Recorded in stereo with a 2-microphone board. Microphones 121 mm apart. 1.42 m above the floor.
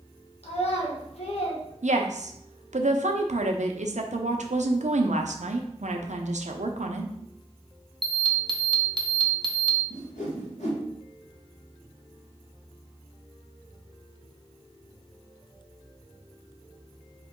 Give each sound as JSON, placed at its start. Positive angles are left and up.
{"t": 0.4, "sound": "a child speaking", "side_deg": 60, "distance_m": 1.1}
{"t": 1.8, "sound": "a woman speaking", "side_deg": -85, "distance_m": 0.7}
{"t": 8.0, "sound": "an alarm", "side_deg": -40, "distance_m": 0.7}
{"t": 9.9, "sound": "a whoosh", "side_deg": 80, "distance_m": 1.9}